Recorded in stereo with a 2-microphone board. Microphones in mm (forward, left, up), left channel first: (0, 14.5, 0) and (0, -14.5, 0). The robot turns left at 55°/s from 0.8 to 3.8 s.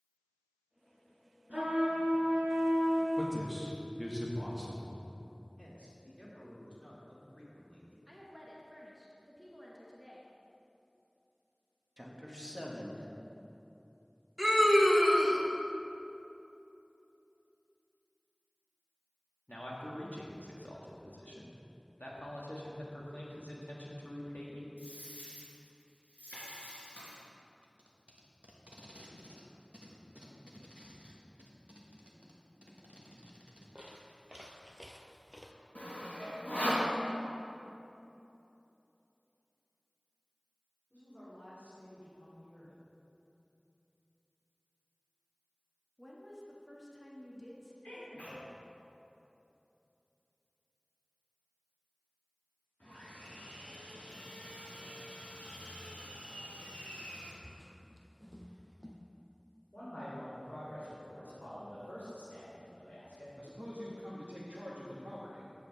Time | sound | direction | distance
1.5 | a trumpet | 40° right | 2.5 m
3.2 | a man speaking | 170° right | 1.7 m
5.6 | a man speaking | 40° left (ahead or behind) | 2 m
8.1 | a woman speaking | 10° right (ahead or behind) | 1.0 m
12.0 | a man speaking | 25° right (ahead or behind) | 1.1 m
14.4 | a scream | 20° right (ahead or behind) | 1.2 m
19.5 | a man speaking | 65° left (ahead or behind) | 1.5 m
24.8 | a dropped coin | 70° left (ahead or behind) | 3.5 m
27.6 | tape being pulled | 50° right (ahead or behind) | 1.3 m
33.8 | footsteps | 35° right (ahead or behind) | 1.2 m
35.8 | sawing | 55° left (ahead or behind) | 1.5 m
40.9 | a woman speaking | 70° left (ahead or behind) | 3.5 m
46.0 | a woman speaking | centre (ahead or behind) | 1.5 m
47.8 | a sneeze | 50° left (ahead or behind) | 3 m
52.8 | sawing | 65° left (ahead or behind) | 2 m
57.4 | footsteps | 10° right (ahead or behind) | 1.1 m
59.7 | a man speaking | 70° left (ahead or behind) | 2.5 m
63.4 | a man speaking | 65° right (ahead or behind) | 1.2 m